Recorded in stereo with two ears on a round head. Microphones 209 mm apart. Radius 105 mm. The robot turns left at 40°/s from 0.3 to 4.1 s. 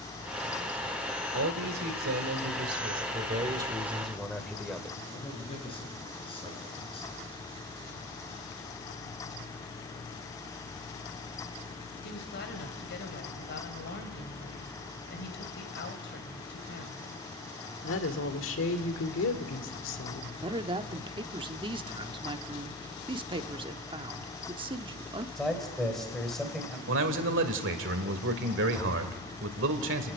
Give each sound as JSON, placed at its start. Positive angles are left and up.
{"t": 1.3, "sound": "a man speaking", "azimuth_deg": -70, "distance_m": 2.0}
{"t": 5.1, "sound": "a man speaking", "side_deg": 25, "distance_m": 7.5}
{"t": 12.0, "sound": "a woman speaking", "side_deg": 55, "distance_m": 3.0}
{"t": 17.8, "sound": "a woman speaking", "side_deg": 60, "distance_m": 1.8}
{"t": 20.4, "sound": "a woman speaking", "side_deg": -25, "distance_m": 1.0}
{"t": 25.4, "sound": "a man speaking", "side_deg": 0, "distance_m": 3.0}
{"t": 26.9, "sound": "a man speaking", "side_deg": -55, "distance_m": 2.0}